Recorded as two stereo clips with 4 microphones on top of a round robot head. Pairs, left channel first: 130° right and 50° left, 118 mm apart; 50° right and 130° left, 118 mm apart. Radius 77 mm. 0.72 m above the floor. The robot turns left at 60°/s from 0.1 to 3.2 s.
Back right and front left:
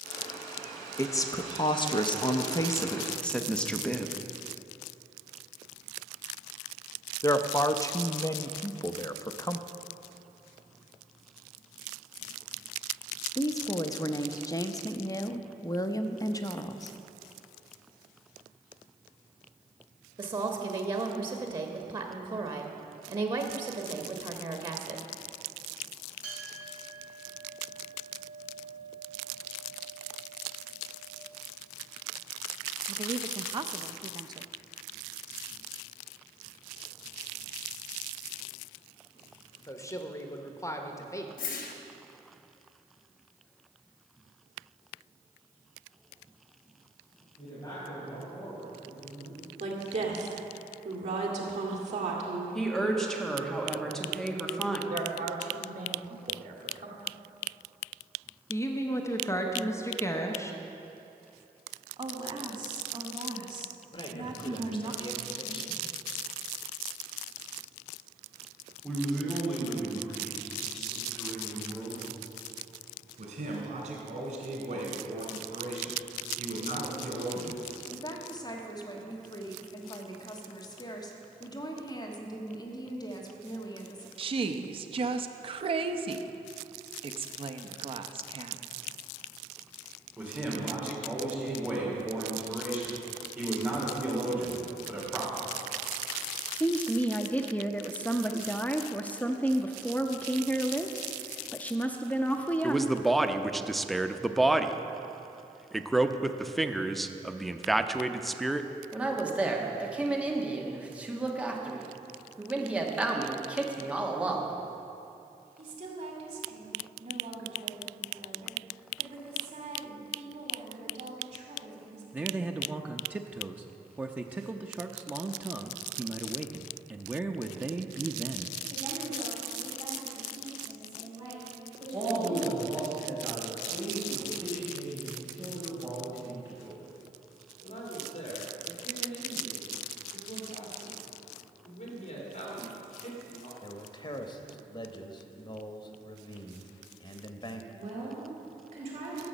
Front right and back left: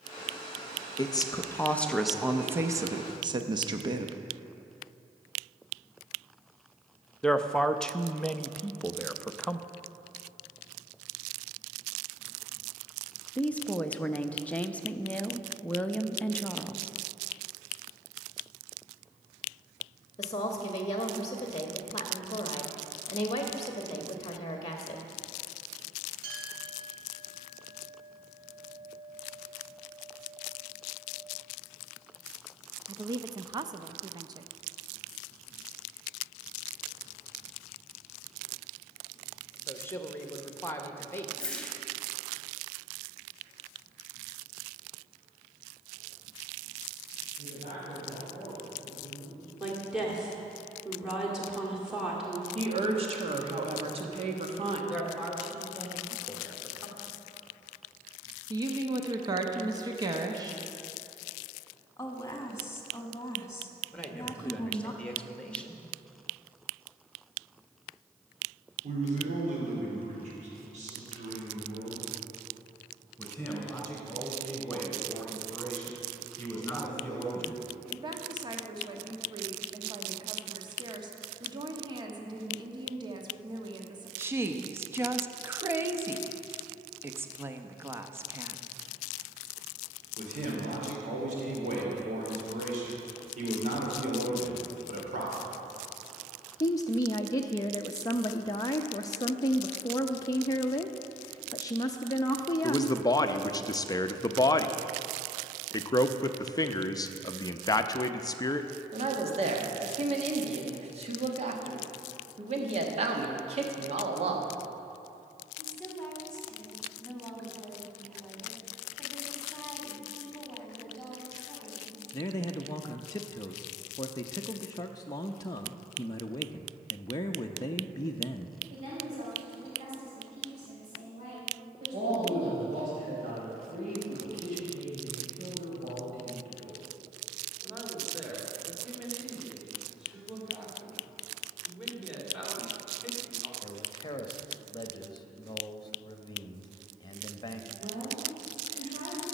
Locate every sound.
1.0 s a woman speaking: 75° right, 0.7 m; by 4.2 s 150° left, 0.7 m
7.2 s a man speaking: 125° right, 0.6 m
13.3 s a woman speaking: 120° right, 0.6 m
20.2 s a woman speaking: 5° left, 1.0 m
26.2 s a clink: 130° left, 3 m
32.9 s a woman speaking: 85° left, 0.6 m
39.7 s a man speaking: 100° right, 1.1 m
41.4 s a whoosh: 130° right, 0.7 m
47.4 s a man speaking: 170° left, 4.5 m
49.6 s a woman speaking: 45° left, 2 m
52.5 s a woman speaking: 145° left, 1.6 m
54.9 s a man speaking: 50° left, 2 m
58.5 s a woman speaking: 175° left, 0.9 m
62.0 s a woman speaking: 15° left, 1.6 m
63.9 s a man speaking: 125° right, 1.4 m
68.8 s a man speaking: 140° left, 3 m
73.2 s a man speaking: 30° left, 3 m
77.9 s a woman speaking: straight behind, 1.3 m
84.2 s a woman speaking: 65° left, 0.8 m
90.2 s a man speaking: 125° left, 3 m
96.6 s a woman speaking: 65° right, 0.5 m
102.6 s a man speaking: 45° right, 0.6 m
108.9 s a man speaking: 125° left, 1.4 m
115.6 s a woman speaking: 35° left, 3 m
122.1 s a man speaking: 20° right, 0.5 m
128.7 s a woman speaking: 105° left, 5 m
131.9 s a man speaking: 115° left, 5 m
137.6 s a man speaking: 145° right, 2.5 m
143.6 s a man speaking: 95° right, 1.0 m
147.7 s a woman speaking: 80° left, 4 m